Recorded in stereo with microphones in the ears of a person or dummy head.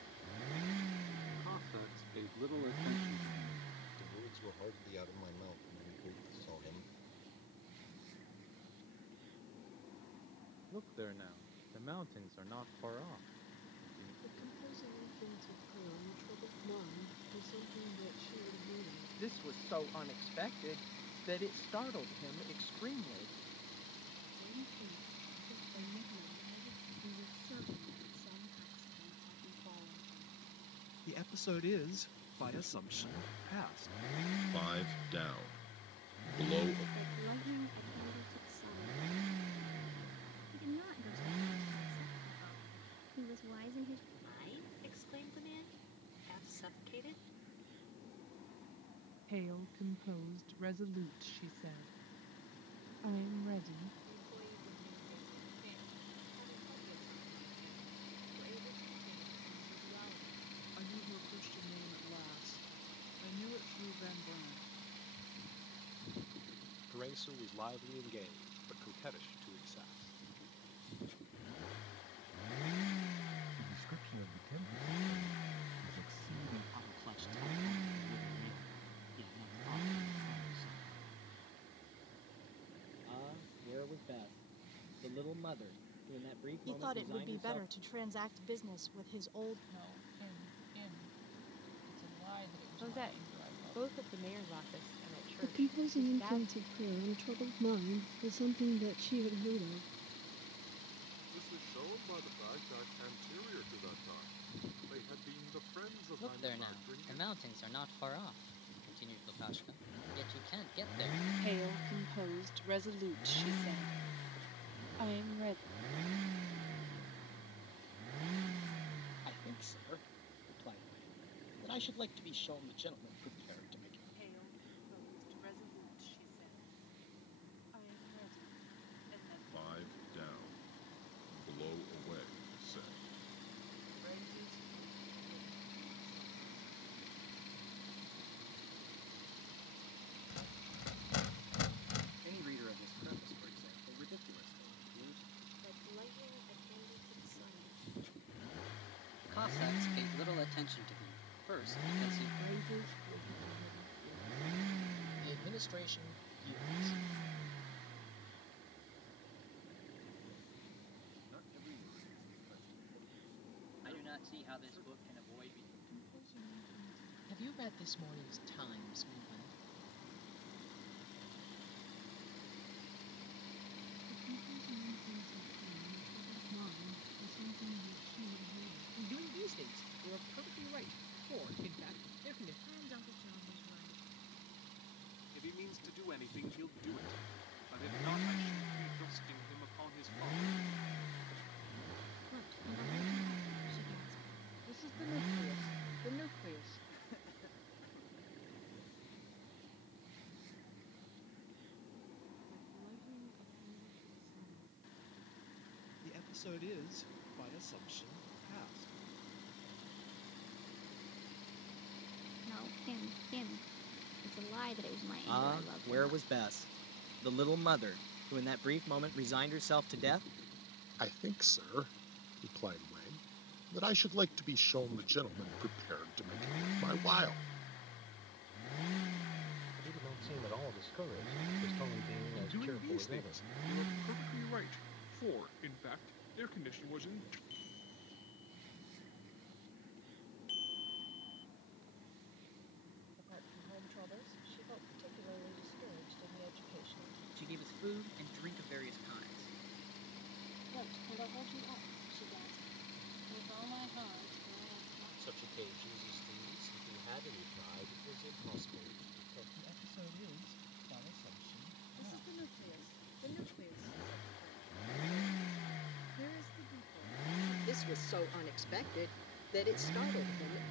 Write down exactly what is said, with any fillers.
Cossacks paid little attention to him. The words were hardly out of my mouth when I saw him. Look there now. The mountains are not far off. The composing influence of Cologne troubled Maud with something that she would have noticed. This was so unexpected that it startled him extremely. What do you think? If by midnight we were certain that some accident had befallen him. The episode is, by assumption, past. Five down. Below. Like lightning at the alerted sun. He did not go so far as to accept the folly. He was wise in his... I? Exclaimed the man, half suffocated. Pale, composed, resolute, she said, I am ready. The employees of New Haven Inn, having plenty of time on their hands, were able to attain to individuality. I knew her Christian name at last. I knew it through Van Brandt. Teresa was lively and gay, but coquettish to excess. The description of the temperature change was exceeding... Otto clutched tight hold of the wooden rail. He had no thought of being crushed somehow. Ah, where was Bess? The little mother, who in that brief moment... He thought it would be herself... better to transact business with his old... No, him, him. It's a lie that it was both my at, anger I loved. Both at the mayor's office and at church. The composing influence of prayer on a troubled mind was something that she had heard of. This is shown by the fact that anterior to that time, they had been the friends of Look manufacturing... Look there now. The mountains are not far off, continued Lukashka. Yet you can't get there. Pale, composed, resolute, she said, I am ready. I think, sir, replied William, that I should like to be shown the gentleman prepared to make it. Pale, composed, resolute, she said, I am ready. And then... Five down. Blow away, say. Phrases hope to win being so rare. Any reader of this preface, for example, ridiculous though it appears. Like lightning at handle to the sun. The Cossacks paid little attention to him. First, because he... Phrases hope to win being so rare. The administration yields. Not every word is of special importance. I do not see how this book can avoid the composing influence of... Have you read this morning's Times, Newland? The composing influence of prayer on a troubled mind was something that she had heard of. In doing these things, they were perfectly right, for, in fact, their condition... And Uncle John was right. If he means to do anything, he'll do it. And if not, I shan't be thrusting him upon his father. What? And I heard you up, she gasped. This is the nucleus. The nucleus. Like lightning at handle to the sun. The episode is, by assumption, past. No, him, him. It's a lie that it was my anger ah, I loved him. Where was Bess? The little mother, who in that brief moment resigned herself to death? I think, sir, replied Wegg, that I should like to be shown the gentleman prepared to make it worth my while. He did not seem at all discouraged, his tone being as Doing cheerful these as things, ever. They were perfectly right, for, in fact, their condition was in... Apart from home troubles, she felt particularly discouraged in the educational task. She gave us food and drink of various kinds. What, and I'll hold you up, she gasped. With all my heart, though I have not... Such occasions as these, if he had any pride, it was impossible to detect. The episode is, by assumption, past. This is the nucleus. The nucleus, said the girl, with a relieved sigh. Here is the depot. This was so unexpected that it startled him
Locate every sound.
1.3 s a man speaking: 85° right; by 3.6 s 70° right (ahead or behind)
4.0 s a man speaking: 55° left (ahead or behind)
10.7 s a man speaking: 15° right (ahead or behind)
14.2 s a woman speaking: 85° left
19.2 s a woman speaking: 5° left (ahead or behind)
24.4 s a woman speaking: 65° right (ahead or behind)
25.7 s a woman speaking: 45° right (ahead or behind)
31.1 s a man speaking: 65° left (ahead or behind)
34.5 s a man speaking: 5° left (ahead or behind)
37.0 s a woman speaking: 70° right (ahead or behind)
40.5 s a woman speaking: 60° right (ahead or behind)
44.1 s a woman speaking: 55° left (ahead or behind)
49.3 s a woman speaking: 70° right (ahead or behind)
54.1 s a woman speaking: 65° right (ahead or behind)
60.8 s a woman speaking: 45° left (ahead or behind)
66.9 s a man speaking: centre (ahead or behind)
73.6 s a man speaking: 85° right
76.7 s a man speaking: 25° right (ahead or behind)
83.0 s a man speaking: 40° right (ahead or behind)
86.7 s a woman speaking: 15° right (ahead or behind)
89.7 s a woman speaking: 25° right (ahead or behind)
92.8 s a woman speaking: 5° right (ahead or behind)
95.4 s a woman speaking: 35° right (ahead or behind)
101.3 s a man speaking: 65° right (ahead or behind)
106.2 s a man speaking: 25° left (ahead or behind)
111.4 s a woman speaking: 35° right (ahead or behind)
119.2 s a man speaking: 30° left (ahead or behind)
124.2 s a woman speaking: 65° left (ahead or behind)
129.5 s a man speaking: 55° left (ahead or behind)
134.0 s a woman speaking: 65° right (ahead or behind)
140.3 s a rattle: 70° left (ahead or behind)
142.2 s a man speaking: 85° right
145.6 s a woman speaking: 55° right (ahead or behind)
149.2 s a man speaking: 70° left (ahead or behind)
152.4 s a woman speaking: 75° right (ahead or behind)
155.2 s a man speaking: 20° right (ahead or behind)
161.3 s a man speaking: 55° right (ahead or behind)
163.8 s a man speaking: 5° right (ahead or behind)
165.7 s a woman speaking: 30° left (ahead or behind)
167.3 s a woman speaking: 30° left (ahead or behind)
174.1 s a woman speaking: 65° right (ahead or behind)
179.0 s a man speaking: 40° right (ahead or behind)
182.7 s a woman speaking: 65° right (ahead or behind)
185.3 s a man speaking: 85° left
192.3 s a woman speaking: 55° right (ahead or behind)
194.7 s a woman speaking: 5° right (ahead or behind)
196.9 s laughter: 50° left (ahead or behind)
202.5 s a woman speaking: 30° right (ahead or behind)
206.0 s a man speaking: 35° left (ahead or behind)
212.5 s a woman speaking: 10° left (ahead or behind)
215.3 s a man speaking: 65° right (ahead or behind)
221.0 s a man speaking: 10° right (ahead or behind)
229.8 s a man speaking: 10° right (ahead or behind)
232.4 s a man speaking: 60° left (ahead or behind)
237.5 s a chime: 60° left (ahead or behind)
243.2 s a woman speaking: 40° right (ahead or behind)
247.4 s a man speaking: 50° right (ahead or behind)
250.7 s a woman speaking: 35° left (ahead or behind)
253.3 s a woman speaking: 30° right (ahead or behind)
255.2 s a man speaking: 25° right (ahead or behind)
259.6 s a man speaking: 45° right (ahead or behind)
262.0 s a woman speaking: 55° left (ahead or behind)
267.6 s a woman speaking: 60° left (ahead or behind)